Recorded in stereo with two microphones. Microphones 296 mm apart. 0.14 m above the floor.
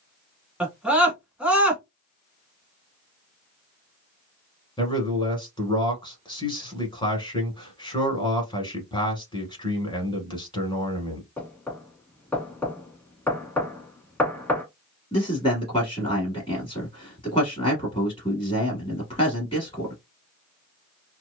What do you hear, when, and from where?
0.6 s a scream: 5° right (ahead or behind), 1.0 m
4.8 s a man speaking: 15° left (ahead or behind), 1.1 m
11.4 s knocking: 5° left (ahead or behind), 1.1 m
15.1 s a man speaking: 20° left (ahead or behind), 1.1 m